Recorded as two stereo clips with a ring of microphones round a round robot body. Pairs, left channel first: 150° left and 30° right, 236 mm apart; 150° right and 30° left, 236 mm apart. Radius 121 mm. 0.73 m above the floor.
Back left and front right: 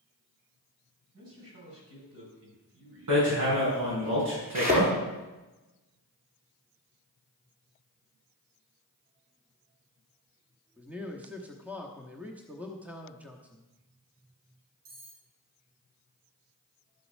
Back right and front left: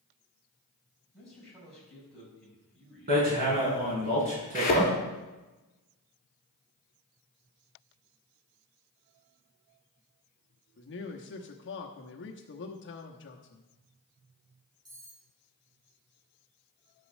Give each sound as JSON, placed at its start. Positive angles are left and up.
{"t": 1.1, "sound": "a man speaking", "azimuth_deg": -60, "distance_m": 6.0}
{"t": 3.1, "sound": "hammering", "azimuth_deg": -25, "distance_m": 5.5}
{"t": 4.5, "sound": "a thud", "azimuth_deg": -90, "distance_m": 3.5}
{"t": 10.8, "sound": "a man speaking", "azimuth_deg": -115, "distance_m": 1.0}
{"t": 14.8, "sound": "cutlery clinking", "azimuth_deg": -45, "distance_m": 4.0}